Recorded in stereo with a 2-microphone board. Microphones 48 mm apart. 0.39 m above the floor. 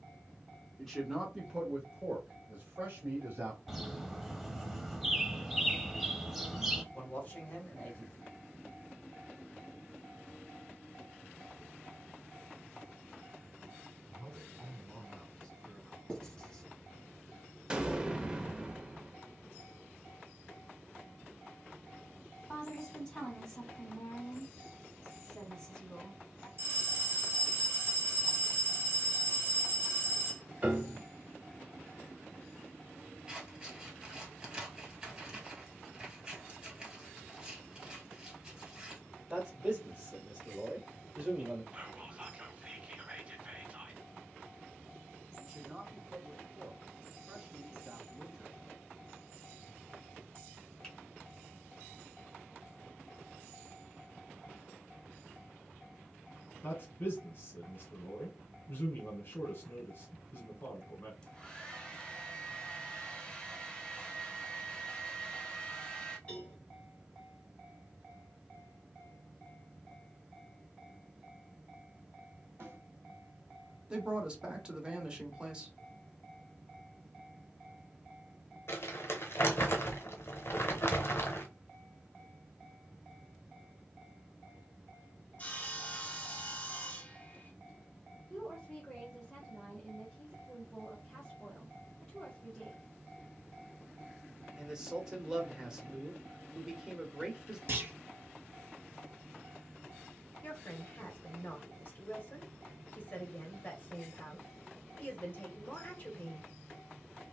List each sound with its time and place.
0.8 s a man speaking: 10° left (ahead or behind), 1.0 m; by 3.6 s 50° right (ahead or behind), 1.9 m
3.7 s a bird: 5° right (ahead or behind), 0.7 m
6.9 s a man speaking: 35° left (ahead or behind), 1.9 m
14.1 s a man speaking: 15° left (ahead or behind), 2.5 m
16.1 s writing: 15° left (ahead or behind), 2.5 m
17.7 s an explosion: 20° right (ahead or behind), 0.5 m
22.5 s a woman speaking: 15° left (ahead or behind), 2.5 m
26.6 s a bell: 50° right (ahead or behind), 1.2 m
30.6 s a piano: 30° right (ahead or behind), 1.0 m
33.3 s scissors: 15° right (ahead or behind), 1.5 m
39.3 s a man speaking: 20° right (ahead or behind), 1.5 m
41.7 s whispering: 25° right (ahead or behind), 0.9 m
45.4 s a man speaking: 15° right (ahead or behind), 1.7 m
50.8 s a finger snap: 10° left (ahead or behind), 2.5 m
56.6 s a man speaking: 45° left (ahead or behind), 1.3 m
61.2 s a hair dryer: 20° left (ahead or behind), 1.0 m
66.3 s a cowbell: 25° left (ahead or behind), 2 m
72.6 s a snare drum: 50° right (ahead or behind), 1.3 m
73.9 s a woman speaking: 20° right (ahead or behind), 1.0 m
78.7 s crumpling: 55° left (ahead or behind), 0.8 m
85.4 s sawing: 30° left (ahead or behind), 0.9 m
88.3 s a woman speaking: 10° left (ahead or behind), 1.1 m
94.6 s a man speaking: 15° right (ahead or behind), 1.0 m
97.7 s a clunk: 50° right (ahead or behind), 0.9 m
100.4 s a woman speaking: 35° left (ahead or behind), 1.5 m